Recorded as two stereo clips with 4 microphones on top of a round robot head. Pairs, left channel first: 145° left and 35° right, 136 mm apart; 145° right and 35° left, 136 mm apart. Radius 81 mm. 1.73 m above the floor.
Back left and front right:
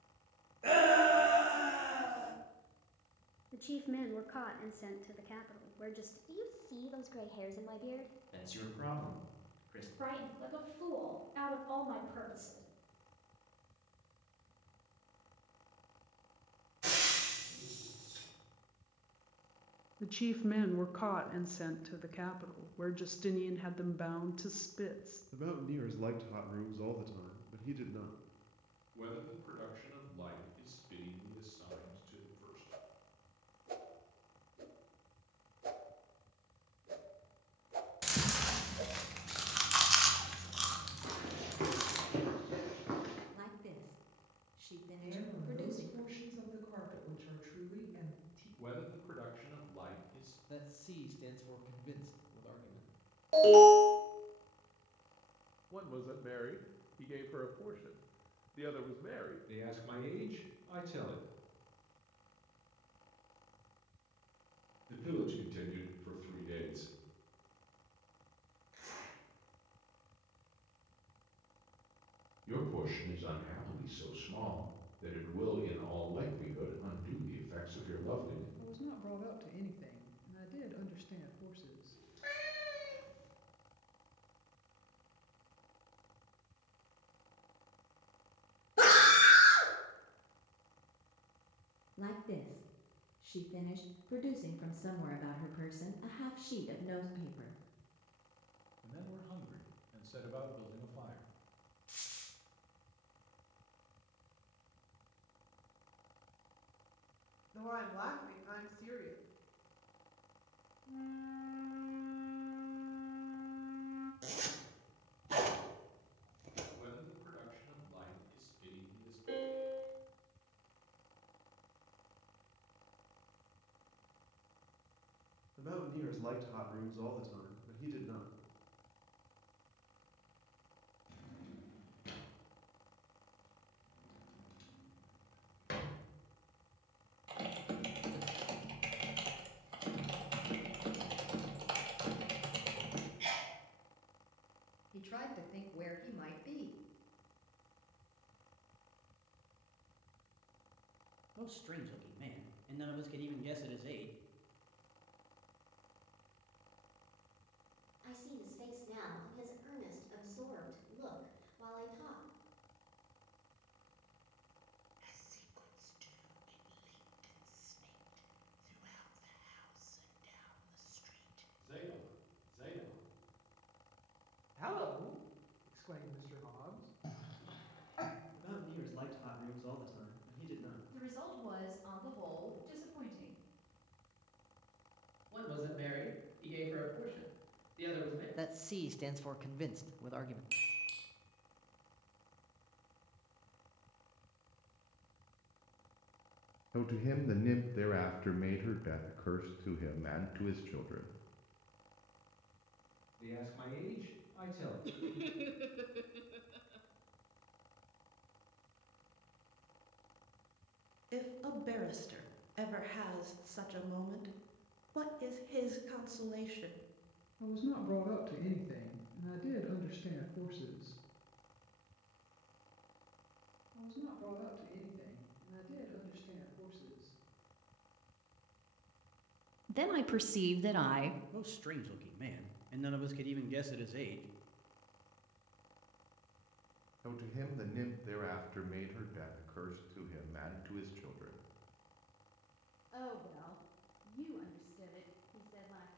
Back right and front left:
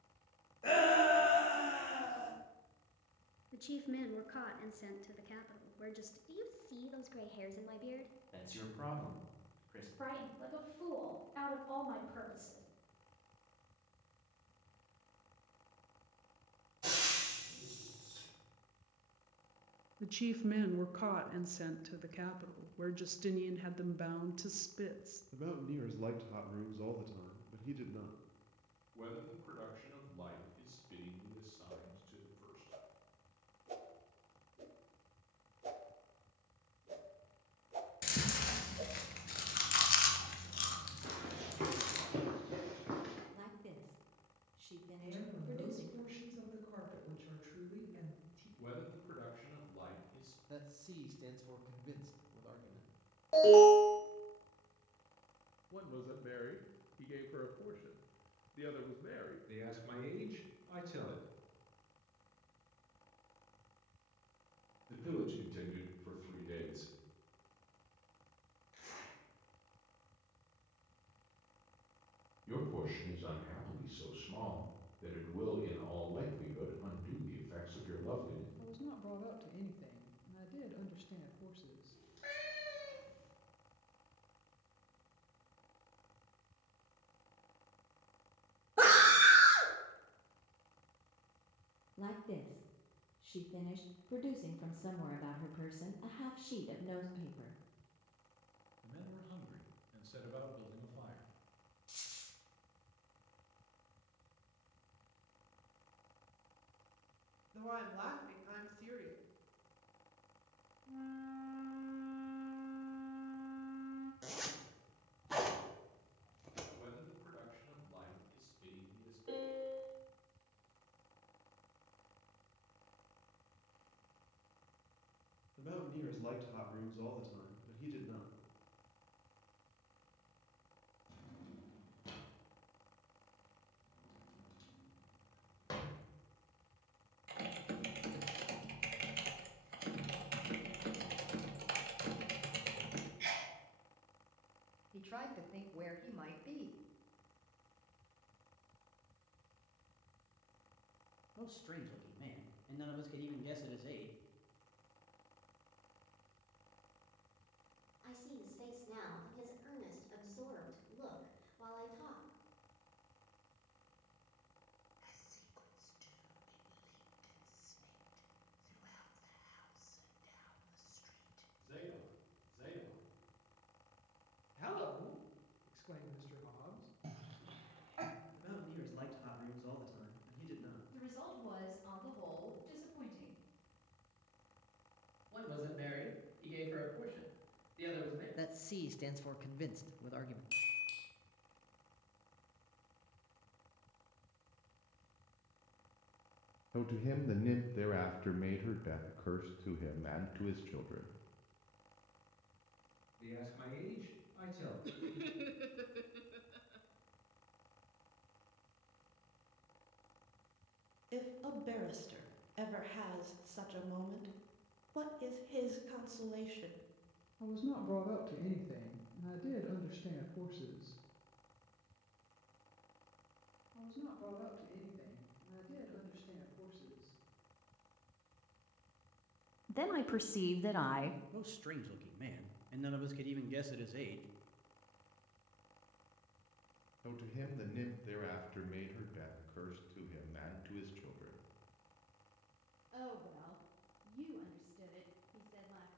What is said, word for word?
The chief men were caught and sent to the capital, where just... Do you see those gray hairs in my beard? That's your problem, Chris. Frightened like a fool, out of all my purposes. The chief men were caught and sent to the capital, where Justinian had them bound to spits. The mountaineers liked hot rooms all the time, but he did not. Whether the production of light is fittingly assigned to the first. Like this. She finished Where producing those portions of the carpet which are truly empty. Whether the production of light is... That C stands for convinced with argument. One was unmarried. He gave her a portion. The other was married. They ask my age, I tell it. The pillage continued for three days. Your portion is unhappily so small that it will in all likelihood undo the effects of your loveliness. I was not brought up to anything, and I did understand horses. Like this. She finished, producing from somewhere about her person a half sheet of notepaper. The men were hungry and set about building a fire. Though I'm laughing, I'm serious. Whether the production of light is fittingly as... The mountaineers liked hot rooms all the time, but he did not. He tried to think where he might be. Most strange-looking man, and none of us could even guess at his age. I see his face now, his earnest, absorbed look while I talk. As secrets do, it leaked and snaked throughout the house and down the street. Zadok, Zadok. Hello, exclaimed Mister Hobbs. The mountaineers liked hot rooms all the time, but he did not. The result was, on the whole, disappointing. One wasn't married. He gave her a portion. The other was married. That C stands for convinced with argument. So to him the nymph thereafter made her death a curse to him and to his children. They ask my age, I tell it. If a barrister ever has such a moment, what is his consolation? I was not brought up to anything, and I did understand horses. I was not brought up to anything, and I did understand horses. Then I perceived that I... Most strange-looking man, and none of us could even guess at his age. So to him the nymph thereafter made her death a curse to him and to his children. Oh, well, you understood it, he said, laughing.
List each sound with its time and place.
0.6 s a shout: 85° right, 2.5 m; by 2.3 s 105° right, 3.5 m
3.5 s a woman speaking: 140° right, 0.8 m
6.3 s a woman speaking: 150° right, 0.7 m
8.3 s a man speaking: 140° left, 2 m
10.0 s a woman speaking: 65° right, 3.5 m
16.8 s frying: 25° right, 2.5 m
20.0 s a woman speaking: 65° left, 0.5 m
25.3 s a man speaking: 5° right, 0.5 m
28.9 s a man speaking: 40° right, 3 m
31.7 s a whoosh: 10° right, 0.7 m
38.0 s chewing: 125° right, 0.9 m
41.0 s running footsteps: straight ahead, 3.5 m; by 43.2 s 170° left, 1.7 m
43.3 s a woman speaking: 10° right, 1.4 m
45.0 s a woman speaking: 10° right, 3.5 m
48.6 s a man speaking: 130° right, 1.4 m
50.5 s a man speaking: 95° left, 1.1 m
53.3 s an alarm: 75° right, 2.5 m
55.7 s a woman speaking: 130° right, 0.7 m
59.5 s a man speaking: 15° left, 1.9 m
64.9 s a man speaking: 40° right, 2.5 m
68.7 s a zipper: 100° right, 2.5 m
72.5 s a man speaking: 60° right, 3 m
78.6 s a woman speaking: 170° left, 0.9 m
81.9 s a cat meowing: 175° right, 2 m
88.8 s a scream: 110° left, 2.5 m
92.0 s a woman speaking: 165° left, 0.8 m
98.8 s a man speaking: 35° left, 1.5 m
101.9 s a dropped coin: 145° right, 1.4 m
107.5 s a woman speaking: 75° left, 1.6 m
110.9 s a flute: 110° left, 1.2 m
114.2 s a zipper: 55° right, 0.8 m
116.7 s a man speaking: 45° right, 3.5 m
119.3 s a piano: 25° right, 2 m
125.6 s a man speaking: 100° right, 1.8 m
131.1 s a drawer: 155° left, 1.2 m
137.3 s typing on a keyboard: 20° left, 0.7 m
143.2 s a sneeze: 20° left, 1.3 m
144.9 s a woman speaking: 115° left, 1.6 m
151.4 s a man speaking: 85° right, 1.1 m
158.0 s a woman speaking: 75° right, 4 m
165.0 s whispering: 75° right, 1.0 m
171.6 s a man speaking: 125° right, 3.5 m
174.6 s a woman speaking: 110° right, 1.4 m
177.0 s a cough: 85° left, 0.9 m
178.4 s a man speaking: 160° right, 2.5 m
180.9 s a woman speaking: 100° right, 3 m
185.3 s a woman speaking: 5° left, 3.5 m
188.4 s a man speaking: 120° right, 0.6 m
190.5 s a chime: 85° right, 1.0 m
196.7 s a man speaking: 170° left, 0.5 m
203.2 s a man speaking: 150° right, 3.5 m
204.8 s laughter: 15° left, 0.9 m
211.1 s a woman speaking: 10° right, 1.3 m
217.4 s a woman speaking: 150° left, 0.8 m
223.7 s a woman speaking: 70° right, 4 m
229.7 s a woman speaking: 70° right, 0.6 m
231.3 s a man speaking: straight ahead, 0.6 m
237.0 s a man speaking: 105° right, 1.3 m
242.9 s a woman speaking: 80° left, 1.1 m